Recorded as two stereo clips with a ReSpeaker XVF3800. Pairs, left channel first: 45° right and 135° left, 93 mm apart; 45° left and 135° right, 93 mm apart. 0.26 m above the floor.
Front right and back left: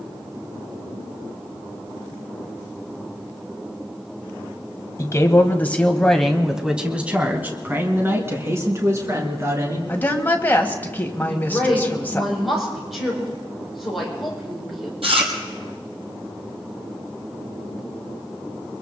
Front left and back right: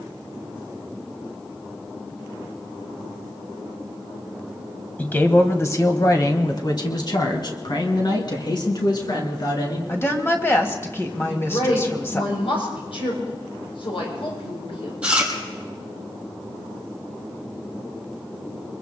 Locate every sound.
5.0 s a man speaking: 20° right, 1.2 m; by 9.8 s 80° left, 3 m
9.9 s a woman speaking: 10° left, 1.6 m
11.2 s a woman speaking: 45° left, 7.5 m
15.0 s chewing: 145° left, 2 m